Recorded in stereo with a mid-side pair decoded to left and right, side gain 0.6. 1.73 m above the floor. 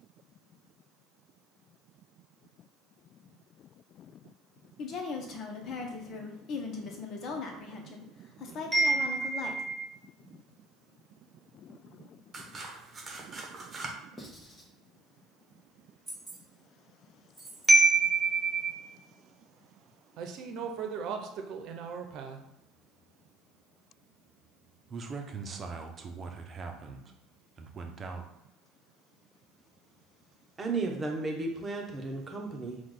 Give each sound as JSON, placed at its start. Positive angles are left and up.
{"t": 4.8, "sound": "a woman speaking", "azimuth_deg": 55, "distance_m": 1.0}
{"t": 8.7, "sound": "a chime", "azimuth_deg": 0, "distance_m": 1.5}
{"t": 12.3, "sound": "scissors", "azimuth_deg": -20, "distance_m": 1.2}
{"t": 14.2, "sound": "writing", "azimuth_deg": 25, "distance_m": 1.2}
{"t": 16.1, "sound": "keys jangling", "azimuth_deg": 5, "distance_m": 2.0}
{"t": 17.7, "sound": "a chime", "azimuth_deg": 0, "distance_m": 0.8}
{"t": 20.2, "sound": "a man speaking", "azimuth_deg": -60, "distance_m": 0.9}
{"t": 24.9, "sound": "a man speaking", "azimuth_deg": -30, "distance_m": 0.8}
{"t": 30.6, "sound": "a woman speaking", "azimuth_deg": -20, "distance_m": 1.1}